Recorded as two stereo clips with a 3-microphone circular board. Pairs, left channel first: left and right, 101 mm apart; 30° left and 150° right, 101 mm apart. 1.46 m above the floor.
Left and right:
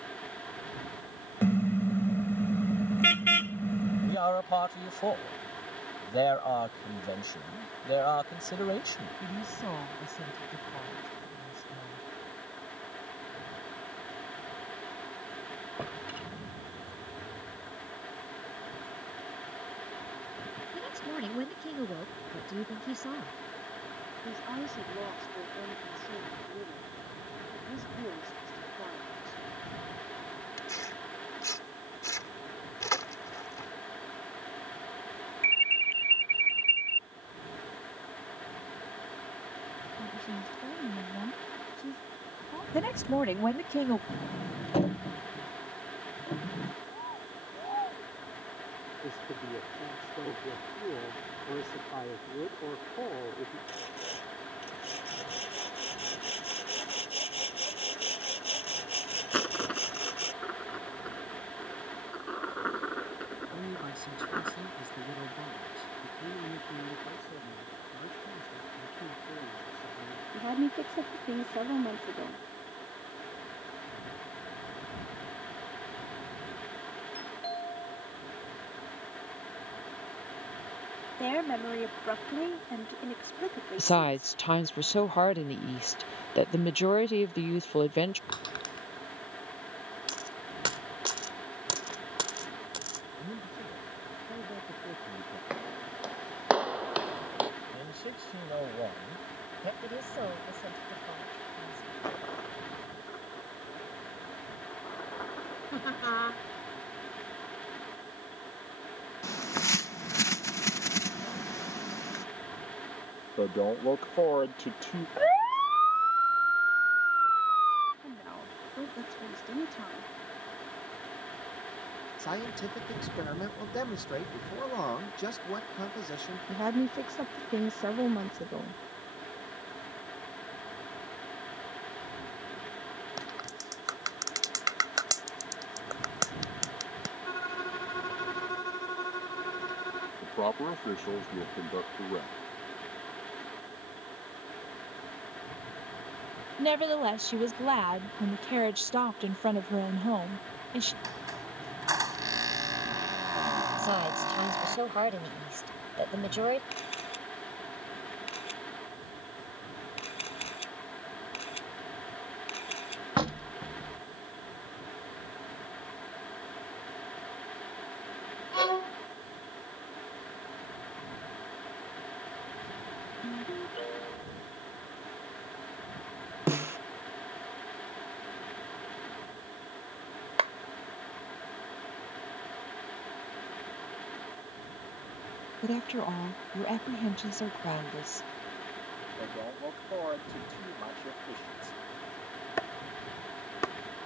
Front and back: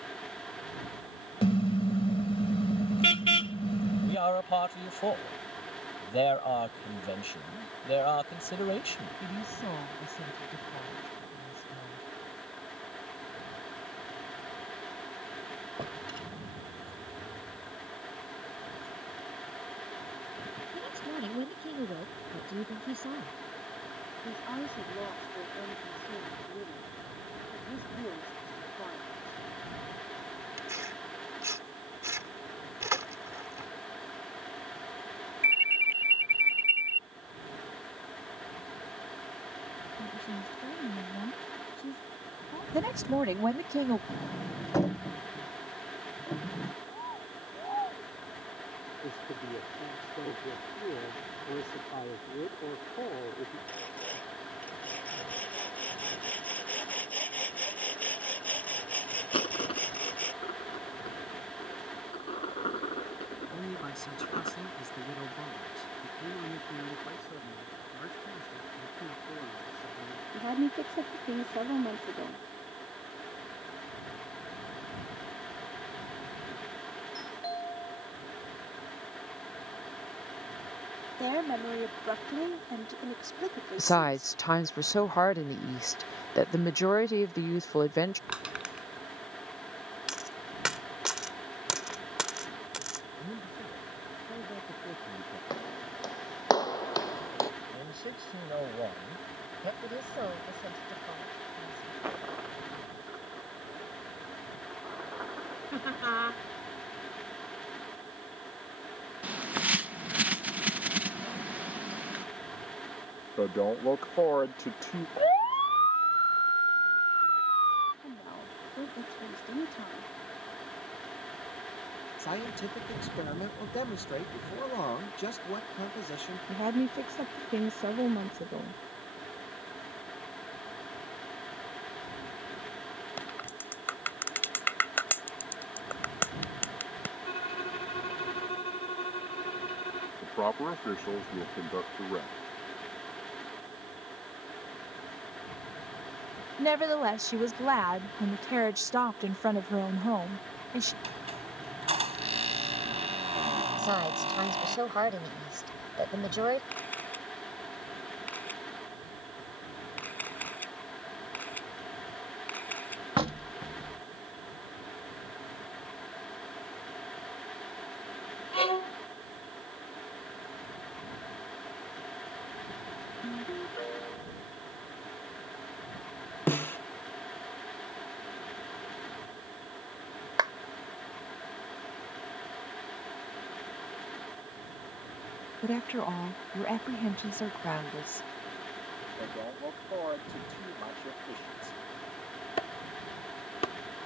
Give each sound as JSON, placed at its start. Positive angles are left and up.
{"t": 1.4, "sound": "a car horn", "azimuth_deg": 25}
{"t": 4.0, "sound": "a man speaking", "azimuth_deg": 45}
{"t": 9.2, "sound": "a woman speaking", "azimuth_deg": 25}
{"t": 15.8, "sound": "a drawer", "azimuth_deg": -160}
{"t": 20.7, "sound": "a woman speaking", "azimuth_deg": -175}
{"t": 24.2, "sound": "a woman speaking", "azimuth_deg": -35}
{"t": 30.6, "sound": "tearing paper", "azimuth_deg": 150}
{"t": 35.4, "sound": "an alarm", "azimuth_deg": 150}
{"t": 40.0, "sound": "a woman speaking", "azimuth_deg": 10}
{"t": 42.7, "sound": "a woman speaking", "azimuth_deg": 155}
{"t": 44.1, "sound": "a sliding door", "azimuth_deg": 85}
{"t": 46.8, "sound": "a bird", "azimuth_deg": 80}
{"t": 49.0, "sound": "a woman speaking", "azimuth_deg": 30}
{"t": 53.7, "sound": "sawing", "azimuth_deg": 105}
{"t": 59.3, "sound": "a dropped coin", "azimuth_deg": 10}
{"t": 63.5, "sound": "a man speaking", "azimuth_deg": -55}
{"t": 66.2, "sound": "a man speaking", "azimuth_deg": 90}
{"t": 70.3, "sound": "a woman speaking", "azimuth_deg": -120}
{"t": 77.2, "sound": "a doorbell", "azimuth_deg": 80}
{"t": 81.2, "sound": "a woman speaking", "azimuth_deg": 160}
{"t": 83.8, "sound": "a woman speaking", "azimuth_deg": 85}
{"t": 88.3, "sound": "crushing", "azimuth_deg": 130}
{"t": 90.1, "sound": "a dropped coin", "azimuth_deg": -65}
{"t": 93.2, "sound": "a man speaking", "azimuth_deg": -50}
{"t": 95.5, "sound": "footsteps", "azimuth_deg": -10}
{"t": 97.7, "sound": "a man speaking", "azimuth_deg": -110}
{"t": 99.8, "sound": "a woman speaking", "azimuth_deg": -110}
{"t": 102.0, "sound": "a dropped coin", "azimuth_deg": 145}
{"t": 105.7, "sound": "laughter", "azimuth_deg": 145}
{"t": 109.2, "sound": "a bird", "azimuth_deg": 140}
{"t": 113.4, "sound": "a man speaking", "azimuth_deg": 90}
{"t": 115.2, "sound": "a siren", "azimuth_deg": 5}
{"t": 118.0, "sound": "a woman speaking", "azimuth_deg": 5}
{"t": 122.2, "sound": "a man speaking", "azimuth_deg": 45}
{"t": 126.5, "sound": "a woman speaking", "azimuth_deg": -145}
{"t": 133.2, "sound": "a crack", "azimuth_deg": -40}
{"t": 137.2, "sound": "a violin", "azimuth_deg": 35}
{"t": 140.2, "sound": "a man speaking", "azimuth_deg": 95}
{"t": 146.6, "sound": "a woman speaking", "azimuth_deg": -90}
{"t": 151.0, "sound": "a squeak", "azimuth_deg": -145}
{"t": 153.8, "sound": "a woman speaking", "azimuth_deg": -105}
{"t": 156.7, "sound": "a camera shutter", "azimuth_deg": 105}
{"t": 163.2, "sound": "knocking", "azimuth_deg": -125}
{"t": 168.5, "sound": "a violin", "azimuth_deg": 45}
{"t": 173.2, "sound": "a ringtone", "azimuth_deg": 90}
{"t": 176.5, "sound": "a snare drum", "azimuth_deg": -35}
{"t": 180.4, "sound": "a clap", "azimuth_deg": -105}
{"t": 185.6, "sound": "a woman speaking", "azimuth_deg": 100}
{"t": 189.2, "sound": "a man speaking", "azimuth_deg": -120}
{"t": 192.6, "sound": "chopping", "azimuth_deg": 30}